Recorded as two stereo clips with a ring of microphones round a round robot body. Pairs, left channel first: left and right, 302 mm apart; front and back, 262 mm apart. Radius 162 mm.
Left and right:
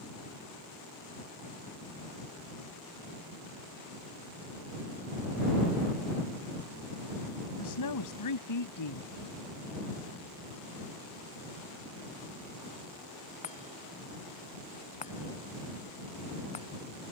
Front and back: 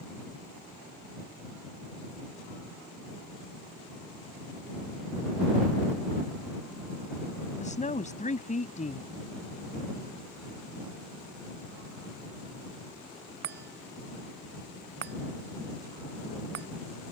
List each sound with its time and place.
7.6 s a woman speaking: 65° left
13.4 s a chime: 150° left